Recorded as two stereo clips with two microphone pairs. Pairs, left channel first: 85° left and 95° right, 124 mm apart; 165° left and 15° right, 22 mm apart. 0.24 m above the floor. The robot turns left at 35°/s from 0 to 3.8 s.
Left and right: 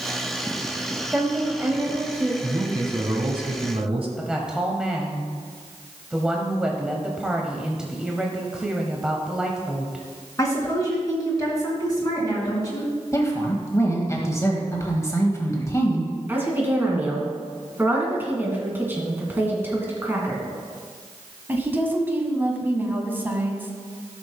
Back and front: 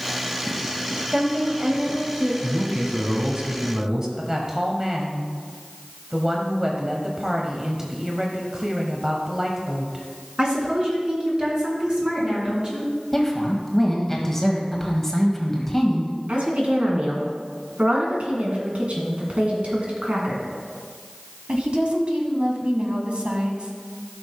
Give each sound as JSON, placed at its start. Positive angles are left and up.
{"t": 1.1, "sound": "a woman speaking", "azimuth_deg": -35, "distance_m": 1.1}
{"t": 2.4, "sound": "a man speaking", "azimuth_deg": -35, "distance_m": 1.4}
{"t": 4.2, "sound": "a woman speaking", "azimuth_deg": -20, "distance_m": 1.0}
{"t": 10.4, "sound": "a woman speaking", "azimuth_deg": 30, "distance_m": 3.0}
{"t": 13.1, "sound": "a woman speaking", "azimuth_deg": 105, "distance_m": 1.5}
{"t": 16.3, "sound": "a woman speaking", "azimuth_deg": -25, "distance_m": 2.0}
{"t": 21.5, "sound": "a woman speaking", "azimuth_deg": -25, "distance_m": 1.5}